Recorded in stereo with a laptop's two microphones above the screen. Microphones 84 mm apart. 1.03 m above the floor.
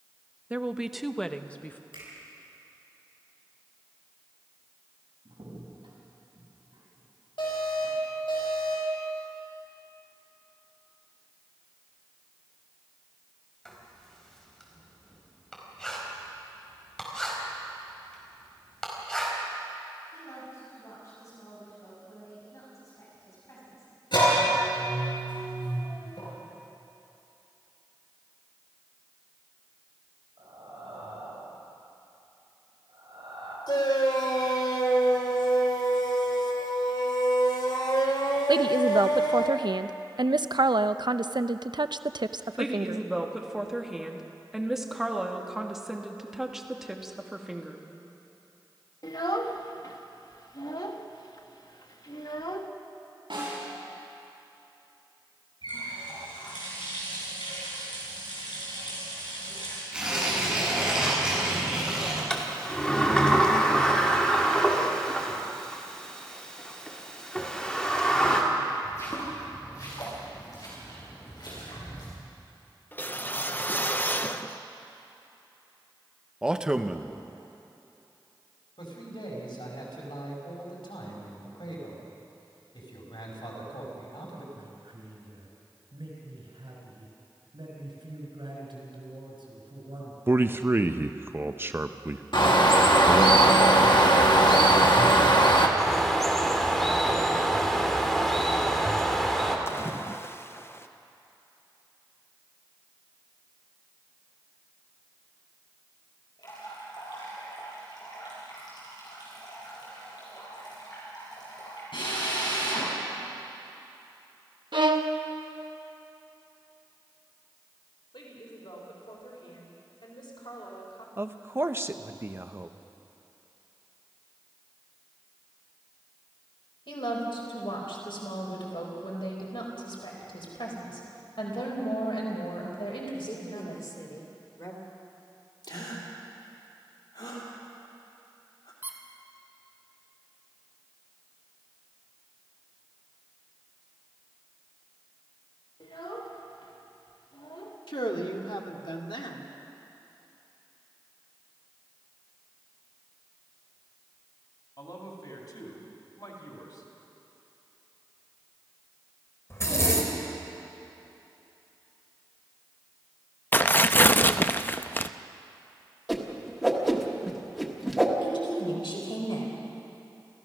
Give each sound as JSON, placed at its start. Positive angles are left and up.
{"t": 0.5, "sound": "a woman speaking", "side_deg": -15, "distance_m": 1.0}
{"t": 1.9, "sound": "a finger snap", "side_deg": -90, "distance_m": 9.0}
{"t": 5.2, "sound": "a crack", "side_deg": -80, "distance_m": 6.0}
{"t": 7.4, "sound": "an alarm", "side_deg": 80, "distance_m": 7.0}
{"t": 13.7, "sound": "writing", "side_deg": 10, "distance_m": 4.5}
{"t": 20.1, "sound": "a woman speaking", "side_deg": 40, "distance_m": 7.0}
{"t": 24.1, "sound": "a bell", "side_deg": 70, "distance_m": 7.0}
{"t": 30.4, "sound": "breathing", "side_deg": -80, "distance_m": 4.5}
{"t": 33.7, "sound": "a shout", "side_deg": 65, "distance_m": 3.5}
{"t": 38.5, "sound": "a woman speaking", "side_deg": -60, "distance_m": 0.5}
{"t": 42.6, "sound": "a woman speaking", "side_deg": -5, "distance_m": 2.0}
{"t": 49.0, "sound": "a child speaking", "side_deg": 55, "distance_m": 1.2}
{"t": 53.3, "sound": "a snare drum", "side_deg": -75, "distance_m": 9.5}
{"t": 55.6, "sound": "a running tap", "side_deg": 75, "distance_m": 7.5}
{"t": 59.9, "sound": "tearing paper", "side_deg": -10, "distance_m": 9.5}
{"t": 62.3, "sound": "a sliding door", "side_deg": 10, "distance_m": 2.5}
{"t": 68.8, "sound": "footsteps", "side_deg": 35, "distance_m": 7.0}
{"t": 72.9, "sound": "a whoosh", "side_deg": 25, "distance_m": 0.6}
{"t": 76.4, "sound": "a man speaking", "side_deg": -10, "distance_m": 1.1}
{"t": 78.8, "sound": "a man speaking", "side_deg": 80, "distance_m": 4.5}
{"t": 84.5, "sound": "a man speaking", "side_deg": -80, "distance_m": 5.0}
{"t": 90.3, "sound": "a man speaking", "side_deg": -25, "distance_m": 0.7}
{"t": 92.3, "sound": "a bird", "side_deg": 65, "distance_m": 1.4}
{"t": 95.8, "sound": "a bird", "side_deg": 5, "distance_m": 2.5}
{"t": 99.7, "sound": "a splash", "side_deg": 30, "distance_m": 0.6}
{"t": 106.4, "sound": "dripping", "side_deg": 55, "distance_m": 8.5}
{"t": 111.9, "sound": "a drill", "side_deg": 75, "distance_m": 7.5}
{"t": 114.7, "sound": "a violin", "side_deg": -70, "distance_m": 1.0}
{"t": 118.1, "sound": "a woman speaking", "side_deg": 75, "distance_m": 4.0}
{"t": 121.2, "sound": "a man speaking", "side_deg": -30, "distance_m": 1.0}
{"t": 126.9, "sound": "a woman speaking", "side_deg": 85, "distance_m": 4.5}
{"t": 133.3, "sound": "a woman speaking", "side_deg": 55, "distance_m": 2.5}
{"t": 135.6, "sound": "a gasp", "side_deg": 65, "distance_m": 3.0}
{"t": 138.8, "sound": "a squeak", "side_deg": -25, "distance_m": 2.0}
{"t": 145.8, "sound": "a child speaking", "side_deg": 80, "distance_m": 1.8}
{"t": 147.9, "sound": "a man speaking", "side_deg": 75, "distance_m": 2.0}
{"t": 154.8, "sound": "a man speaking", "side_deg": 55, "distance_m": 3.0}
{"t": 159.5, "sound": "a zipper", "side_deg": 35, "distance_m": 3.0}
{"t": 163.5, "sound": "tearing paper", "side_deg": 25, "distance_m": 0.5}
{"t": 166.1, "sound": "a whoosh", "side_deg": 0, "distance_m": 1.3}
{"t": 168.2, "sound": "a woman speaking", "side_deg": 75, "distance_m": 4.5}